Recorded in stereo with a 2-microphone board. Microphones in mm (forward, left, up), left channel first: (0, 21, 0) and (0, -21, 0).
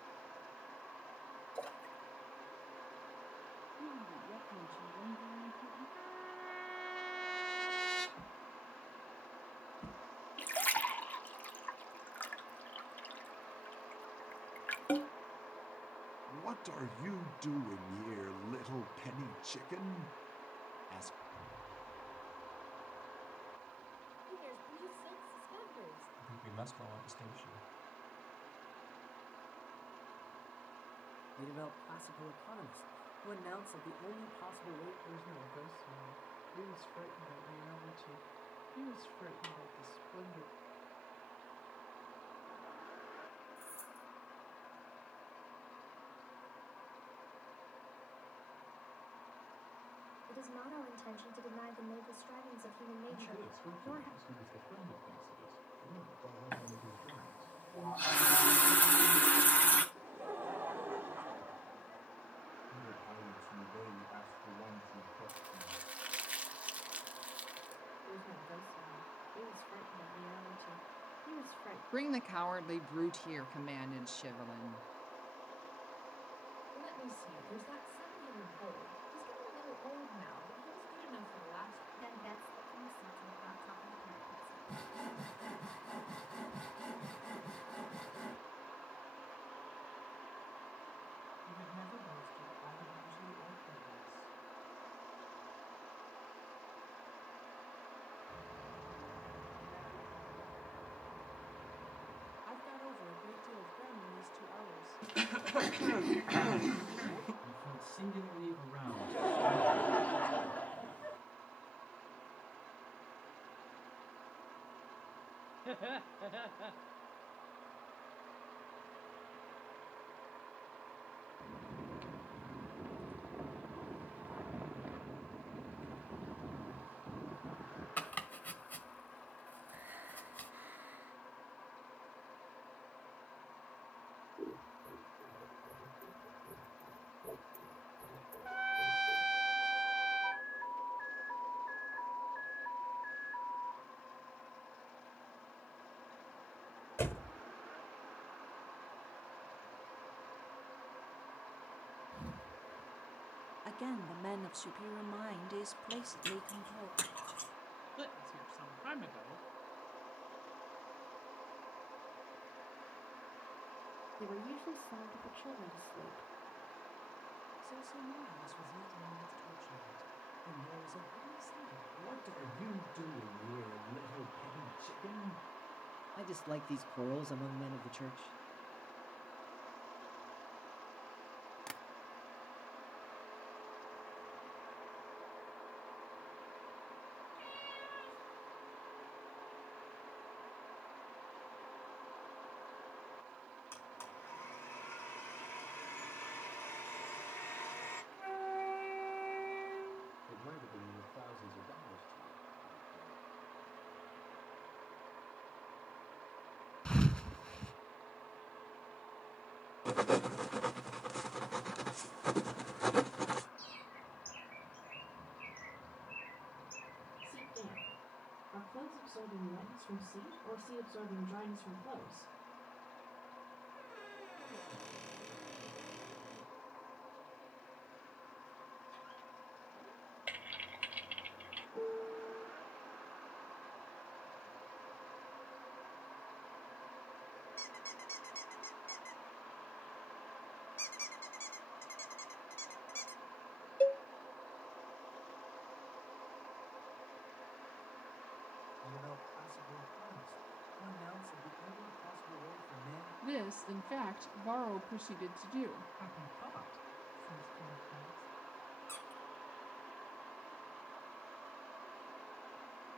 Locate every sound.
1.6 s a splash: 30° left (ahead or behind), 3 m
3.8 s a woman speaking: 40° right (ahead or behind), 0.9 m
6.0 s a trumpet: 15° left (ahead or behind), 2 m
8.2 s a whoosh: 55° left (ahead or behind), 1.3 m
10.4 s a splash: 45° left (ahead or behind), 1.2 m
16.3 s a man speaking: 10° left (ahead or behind), 0.7 m
21.2 s an explosion: 55° right (ahead or behind), 1.6 m
24.3 s a woman speaking: 60° right (ahead or behind), 1.8 m
26.2 s a man speaking: 15° left (ahead or behind), 3.5 m
31.4 s a man speaking: 50° left (ahead or behind), 1.0 m
35.0 s a woman speaking: 20° left (ahead or behind), 2 m
39.4 s a snare drum: 30° left (ahead or behind), 1.4 m
43.6 s keys jangling: 80° left, 4 m
50.3 s a woman speaking: 65° left (ahead or behind), 3 m
53.1 s a man speaking: 60° left (ahead or behind), 2.5 m
56.5 s a running tap: 45° left (ahead or behind), 3 m
60.0 s laughter: 55° right (ahead or behind), 1.2 m
62.7 s a man speaking: 70° left (ahead or behind), 3 m
65.3 s crumpling: 35° right (ahead or behind), 1.0 m
68.0 s a woman speaking: 50° left (ahead or behind), 1.9 m
71.9 s a woman speaking: 10° left (ahead or behind), 0.6 m
76.7 s a woman speaking: 30° left (ahead or behind), 5 m
82.0 s a woman speaking: 45° left (ahead or behind), 7.5 m
84.7 s sawing: 25° left (ahead or behind), 4.5 m
91.5 s a woman speaking: 65° left (ahead or behind), 4.5 m
98.3 s a child speaking: 40° left (ahead or behind), 6.5 m
102.4 s a woman speaking: 5° right (ahead or behind), 2 m
105.0 s throat clearing: 20° right (ahead or behind), 1.4 m
107.4 s a man speaking: 25° left (ahead or behind), 5.5 m
108.9 s laughter: 40° left (ahead or behind), 0.8 m
115.7 s laughter: 30° right (ahead or behind), 0.7 m
121.4 s snoring: 45° right (ahead or behind), 0.8 m
128.0 s chopping: 45° left (ahead or behind), 1.6 m
129.7 s breathing: 50° right (ahead or behind), 3 m
134.4 s scissors: 10° left (ahead or behind), 2 m
138.4 s a trumpet: 10° right (ahead or behind), 1.2 m
140.2 s an alarm: 35° left (ahead or behind), 4 m
147.0 s a door slam: 70° left (ahead or behind), 1.4 m
152.1 s a thud: 35° right (ahead or behind), 1.7 m
153.7 s a woman speaking: 5° right (ahead or behind), 0.8 m
155.9 s chewing: 40° left (ahead or behind), 8 m
158.0 s a woman speaking: 20° right (ahead or behind), 1.0 m
164.2 s a woman speaking: 35° left (ahead or behind), 1.4 m
167.6 s a woman speaking: 5° left (ahead or behind), 2 m
171.9 s a man speaking: 35° left (ahead or behind), 2 m
176.2 s a man speaking: 20° left (ahead or behind), 0.7 m
181.7 s tapping: 15° left (ahead or behind), 0.8 m
187.3 s a cat meowing: 30° left (ahead or behind), 4.5 m
193.7 s a blender: 65° left (ahead or behind), 4 m
198.1 s a flute: 20° left (ahead or behind), 6 m
200.3 s a man speaking: 35° left (ahead or behind), 3 m
206.8 s a thud: 20° left (ahead or behind), 0.5 m
209.8 s writing: 5° left (ahead or behind), 0.5 m
213.6 s a bird: 40° left (ahead or behind), 5 m
217.2 s a woman speaking: 35° left (ahead or behind), 6 m
223.7 s a squeak: 20° left (ahead or behind), 5 m
230.3 s typing on a keyboard: 40° right (ahead or behind), 1.1 m
231.8 s a piano: 10° left (ahead or behind), 1.2 m
237.6 s a squeak: 60° left (ahead or behind), 0.8 m
243.8 s a cowbell: 35° left (ahead or behind), 0.5 m
248.8 s a man speaking: 30° left (ahead or behind), 3 m
253.2 s a woman speaking: 30° right (ahead or behind), 0.8 m
256.0 s a woman speaking: 30° left (ahead or behind), 7 m
258.9 s a squeak: 75° left (ahead or behind), 3 m